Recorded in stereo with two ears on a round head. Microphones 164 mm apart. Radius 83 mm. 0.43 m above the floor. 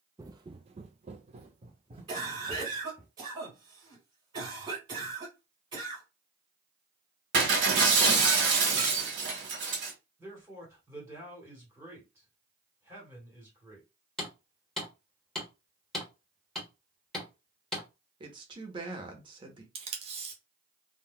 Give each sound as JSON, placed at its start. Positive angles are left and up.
{"t": 0.2, "sound": "footsteps", "side_deg": -20, "distance_m": 0.5}
{"t": 2.1, "sound": "a cough", "side_deg": -25, "distance_m": 2.5}
{"t": 7.3, "sound": "breaking glass", "side_deg": -75, "distance_m": 1.4}
{"t": 10.2, "sound": "a man speaking", "side_deg": -15, "distance_m": 1.5}
{"t": 14.2, "sound": "hammering", "side_deg": 5, "distance_m": 1.3}
{"t": 18.2, "sound": "a woman speaking", "side_deg": -30, "distance_m": 0.9}
{"t": 19.8, "sound": "tape being pulled", "side_deg": -35, "distance_m": 0.8}